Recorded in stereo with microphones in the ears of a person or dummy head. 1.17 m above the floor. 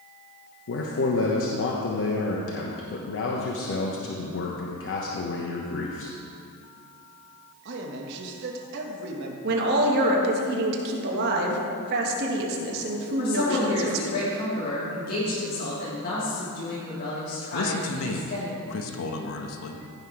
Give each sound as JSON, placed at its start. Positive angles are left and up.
{"t": 0.7, "sound": "a man speaking", "side_deg": 65, "distance_m": 1.1}
{"t": 7.7, "sound": "a man speaking", "side_deg": -65, "distance_m": 1.2}
{"t": 9.4, "sound": "a woman speaking", "side_deg": -60, "distance_m": 1.9}
{"t": 13.2, "sound": "a woman speaking", "side_deg": 60, "distance_m": 3.0}
{"t": 17.5, "sound": "a man speaking", "side_deg": 85, "distance_m": 1.2}